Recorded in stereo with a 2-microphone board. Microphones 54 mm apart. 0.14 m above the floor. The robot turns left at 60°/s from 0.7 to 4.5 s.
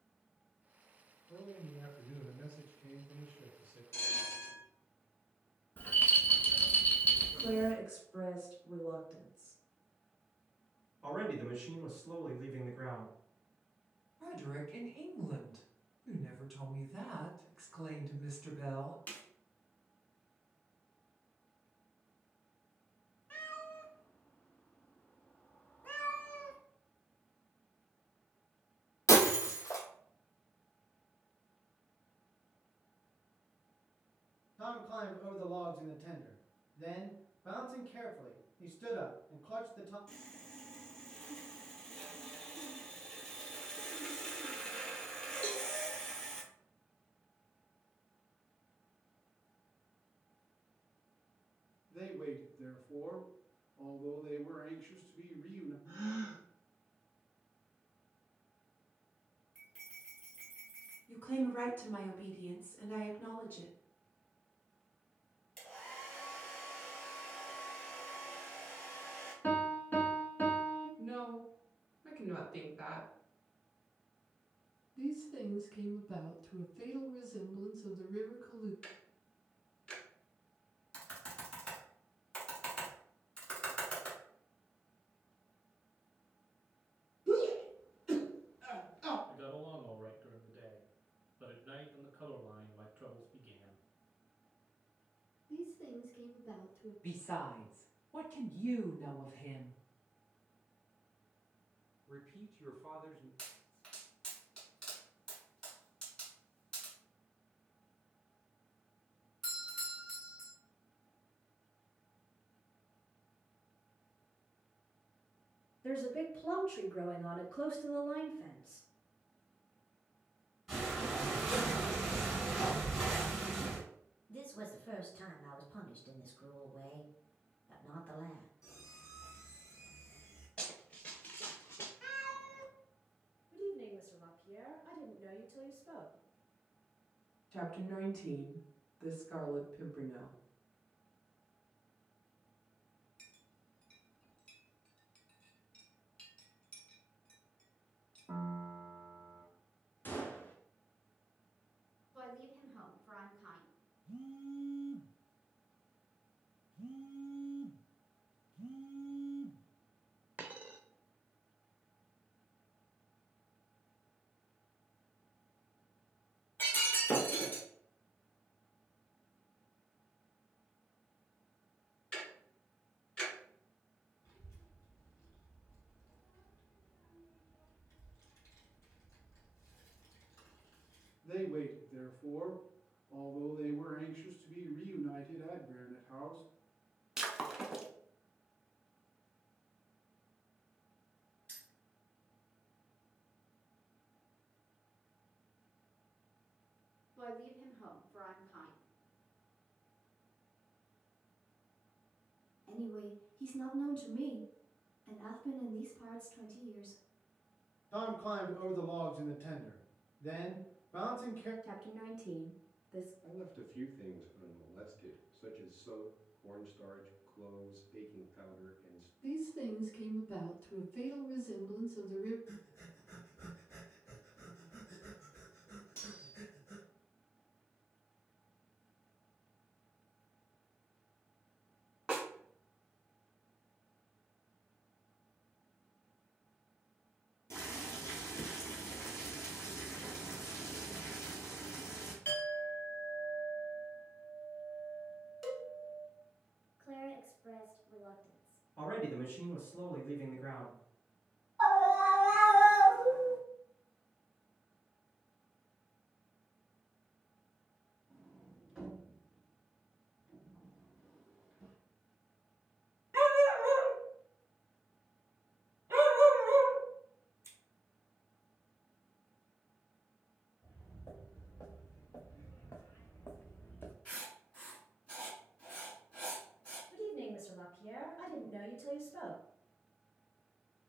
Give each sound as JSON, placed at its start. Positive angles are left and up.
{"t": 1.3, "sound": "a man speaking", "azimuth_deg": 30, "distance_m": 1.8}
{"t": 3.9, "sound": "a bell", "azimuth_deg": 105, "distance_m": 1.8}
{"t": 5.8, "sound": "a rattle", "side_deg": 35, "distance_m": 0.5}
{"t": 7.3, "sound": "a woman speaking", "side_deg": -15, "distance_m": 1.6}
{"t": 11.0, "sound": "a man speaking", "side_deg": -10, "distance_m": 2.0}
{"t": 14.2, "sound": "a woman speaking", "side_deg": 0, "distance_m": 1.2}
{"t": 19.1, "sound": "a snare drum", "side_deg": 35, "distance_m": 0.7}
{"t": 23.3, "sound": "a cat meowing", "side_deg": 30, "distance_m": 0.8}
{"t": 29.1, "sound": "breaking glass", "side_deg": 85, "distance_m": 0.6}
{"t": 34.6, "sound": "a man speaking", "side_deg": 20, "distance_m": 1.8}
{"t": 40.1, "sound": "sawing", "side_deg": 15, "distance_m": 0.6}
{"t": 45.4, "sound": "a cowbell", "side_deg": 30, "distance_m": 0.8}
{"t": 51.9, "sound": "a man speaking", "side_deg": 5, "distance_m": 1.1}
{"t": 55.9, "sound": "a gasp", "side_deg": 70, "distance_m": 1.5}
{"t": 59.5, "sound": "cutlery clinking", "side_deg": 10, "distance_m": 1.1}
{"t": 61.1, "sound": "a woman speaking", "side_deg": 30, "distance_m": 1.2}
{"t": 65.6, "sound": "a hair dryer", "side_deg": 25, "distance_m": 1.4}
{"t": 69.4, "sound": "a piano", "side_deg": 40, "distance_m": 0.8}
{"t": 71.0, "sound": "a woman speaking", "side_deg": -10, "distance_m": 1.6}
{"t": 75.0, "sound": "a woman speaking", "side_deg": 0, "distance_m": 1.3}
{"t": 78.8, "sound": "ticking", "side_deg": 20, "distance_m": 0.7}
{"t": 80.9, "sound": "typing on a keyboard", "side_deg": 20, "distance_m": 1.2}
{"t": 87.3, "sound": "a shout", "side_deg": -5, "distance_m": 1.8}
{"t": 89.3, "sound": "a man speaking", "side_deg": -25, "distance_m": 1.6}
{"t": 95.5, "sound": "a woman speaking", "side_deg": 45, "distance_m": 1.6}
{"t": 97.0, "sound": "a woman speaking", "side_deg": 40, "distance_m": 1.9}
{"t": 102.1, "sound": "a man speaking", "side_deg": 5, "distance_m": 1.7}
{"t": 103.4, "sound": "a pop", "side_deg": 15, "distance_m": 1.5}
{"t": 109.4, "sound": "a doorbell", "side_deg": -5, "distance_m": 1.6}
{"t": 115.8, "sound": "a woman speaking", "side_deg": 30, "distance_m": 1.9}
{"t": 120.7, "sound": "breathing", "side_deg": -5, "distance_m": 2.0}
{"t": 124.3, "sound": "a woman speaking", "side_deg": 25, "distance_m": 1.5}
{"t": 128.6, "sound": "a squeak", "side_deg": 80, "distance_m": 1.2}
{"t": 130.6, "sound": "running footsteps", "side_deg": 15, "distance_m": 1.1}
{"t": 132.0, "sound": "a cat meowing", "side_deg": 5, "distance_m": 0.9}
{"t": 133.5, "sound": "a woman speaking", "side_deg": -35, "distance_m": 1.4}
{"t": 137.5, "sound": "a woman speaking", "side_deg": 10, "distance_m": 1.2}
{"t": 143.2, "sound": "a clink", "side_deg": 20, "distance_m": 0.8}
{"t": 148.3, "sound": "a piano", "side_deg": -40, "distance_m": 1.0}
{"t": 150.1, "sound": "a gunshot", "side_deg": 35, "distance_m": 0.8}
{"t": 152.1, "sound": "a woman speaking", "side_deg": -10, "distance_m": 1.1}
{"t": 154.1, "sound": "a phone buzzing", "side_deg": -20, "distance_m": 0.7}
{"t": 160.4, "sound": "a dropped coin", "side_deg": -30, "distance_m": 0.5}
{"t": 166.6, "sound": "breaking glass", "side_deg": 40, "distance_m": 1.0}
{"t": 172.1, "sound": "ticking", "side_deg": 25, "distance_m": 1.6}
{"t": 174.2, "sound": "a child speaking", "side_deg": 65, "distance_m": 2.0}
{"t": 181.2, "sound": "a man speaking", "side_deg": 15, "distance_m": 1.2}
{"t": 187.2, "sound": "breaking glass", "side_deg": -10, "distance_m": 0.5}
{"t": 191.5, "sound": "keys jangling", "side_deg": 35, "distance_m": 1.3}
{"t": 197.2, "sound": "a woman speaking", "side_deg": 20, "distance_m": 1.6}
{"t": 202.7, "sound": "a woman speaking", "side_deg": 20, "distance_m": 1.3}
{"t": 207.9, "sound": "a man speaking", "side_deg": 50, "distance_m": 1.7}
{"t": 211.6, "sound": "a woman speaking", "side_deg": -10, "distance_m": 1.2}
{"t": 213.2, "sound": "a man speaking", "side_deg": 0, "distance_m": 1.2}
{"t": 219.2, "sound": "a woman speaking", "side_deg": 40, "distance_m": 1.9}
{"t": 222.5, "sound": "breathing", "side_deg": 50, "distance_m": 1.5}
{"t": 226.0, "sound": "cutlery clinking", "side_deg": 60, "distance_m": 1.6}
{"t": 232.1, "sound": "a snare drum", "side_deg": -15, "distance_m": 1.0}
{"t": 237.5, "sound": "boiling", "side_deg": 60, "distance_m": 1.3}
{"t": 242.2, "sound": "a clink", "side_deg": 40, "distance_m": 1.1}
{"t": 245.4, "sound": "a cowbell", "side_deg": 0, "distance_m": 0.6}
{"t": 246.8, "sound": "a woman speaking", "side_deg": -25, "distance_m": 1.5}
{"t": 248.8, "sound": "a man speaking", "side_deg": 45, "distance_m": 1.7}
{"t": 251.6, "sound": "a scream", "side_deg": -20, "distance_m": 1.6}
{"t": 258.1, "sound": "a sliding door", "side_deg": -5, "distance_m": 1.1}
{"t": 263.1, "sound": "a dog barking", "side_deg": -50, "distance_m": 0.8}
{"t": 267.4, "sound": "scissors", "side_deg": -60, "distance_m": 1.1}
{"t": 270.6, "sound": "footsteps", "side_deg": 70, "distance_m": 1.9}
{"t": 274.1, "sound": "writing", "side_deg": 25, "distance_m": 1.4}
{"t": 276.9, "sound": "a woman speaking", "side_deg": 50, "distance_m": 1.8}